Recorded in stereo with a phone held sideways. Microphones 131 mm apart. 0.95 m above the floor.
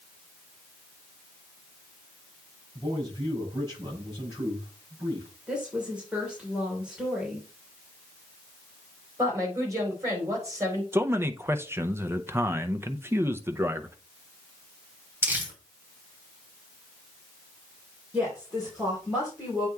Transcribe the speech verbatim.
Boy's view of Richmond was in truth brief. This was his first long story. But my good young friend, what's seven... So many questions at a time confused the driver. Yes, this clock must be woke...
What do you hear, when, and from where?
2.8 s a man speaking: 30° right (ahead or behind), 6 m
5.5 s a woman speaking: 5° right (ahead or behind), 3 m
9.2 s a woman speaking: 25° right (ahead or behind), 4.5 m
10.9 s a man speaking: 20° right (ahead or behind), 0.7 m
15.2 s crumpling: 15° right (ahead or behind), 2.5 m
18.1 s a woman speaking: 5° right (ahead or behind), 2.5 m